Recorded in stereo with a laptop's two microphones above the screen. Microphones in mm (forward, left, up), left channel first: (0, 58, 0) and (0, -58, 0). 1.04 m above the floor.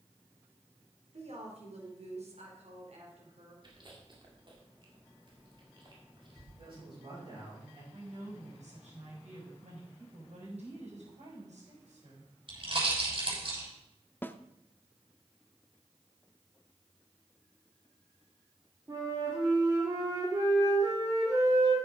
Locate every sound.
1.1 s a woman speaking: 65° right (ahead or behind), 3.5 m
3.6 s chewing: 45° right (ahead or behind), 2 m
6.6 s a man speaking: 45° right (ahead or behind), 6 m
7.9 s a woman speaking: 80° right, 5 m
12.5 s a pop: 50° right (ahead or behind), 6.5 m
14.2 s a snare drum: 15° left (ahead or behind), 0.6 m
18.9 s a flute: 30° right (ahead or behind), 2.5 m